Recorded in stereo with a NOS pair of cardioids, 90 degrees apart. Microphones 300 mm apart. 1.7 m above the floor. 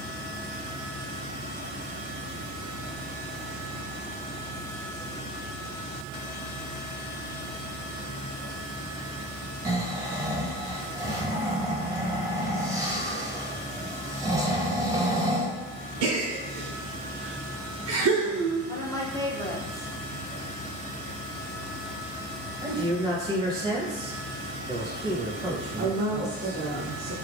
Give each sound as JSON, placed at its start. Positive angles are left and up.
{"t": 9.7, "sound": "snoring", "azimuth_deg": -10, "distance_m": 1.0}
{"t": 16.0, "sound": "a gasp", "azimuth_deg": -55, "distance_m": 0.9}
{"t": 18.7, "sound": "a woman speaking", "azimuth_deg": 10, "distance_m": 0.8}
{"t": 22.6, "sound": "a man speaking", "azimuth_deg": -15, "distance_m": 1.0}
{"t": 25.8, "sound": "a woman speaking", "azimuth_deg": -35, "distance_m": 0.8}